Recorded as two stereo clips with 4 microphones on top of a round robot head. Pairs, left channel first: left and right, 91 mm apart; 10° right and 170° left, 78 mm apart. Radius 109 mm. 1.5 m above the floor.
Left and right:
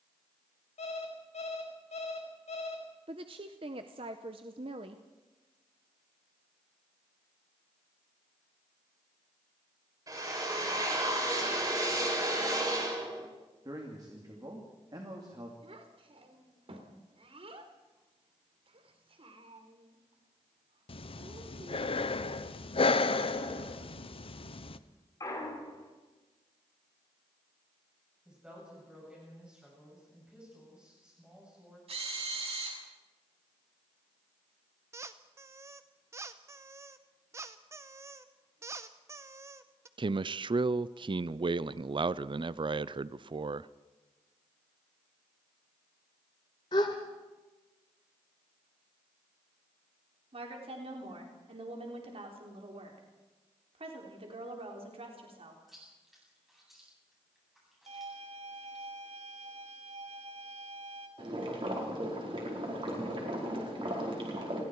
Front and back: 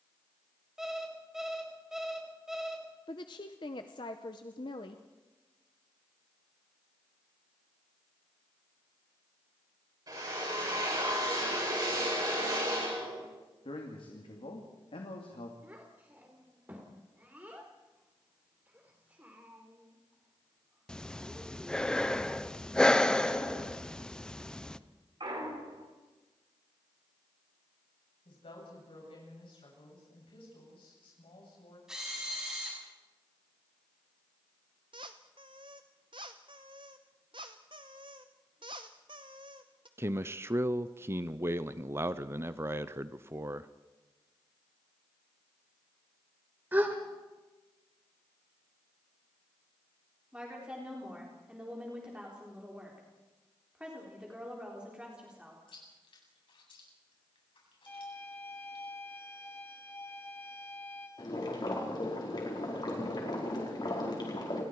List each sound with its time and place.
0.8 s an alarm clock: 85° left, 6 m
3.1 s a woman speaking: 50° right, 0.8 m
10.1 s a drill: 145° right, 8 m
13.7 s a man speaking: 35° right, 2.5 m
15.6 s a child speaking: 115° right, 3 m
20.9 s breathing: 70° left, 1.0 m
25.2 s a clunk: 140° left, 5.5 m
28.2 s a woman speaking: 10° right, 8 m
31.9 s a drill: 110° right, 6.5 m
34.9 s a squeak: 145° right, 0.6 m
40.0 s a man speaking: 130° right, 0.5 m
46.7 s a gasp: 110° left, 1.4 m
50.3 s a woman speaking: 110° right, 4 m
55.7 s chewing: straight ahead, 8.5 m
57.9 s a violin: 85° right, 4 m
61.2 s boiling: 50° right, 4.5 m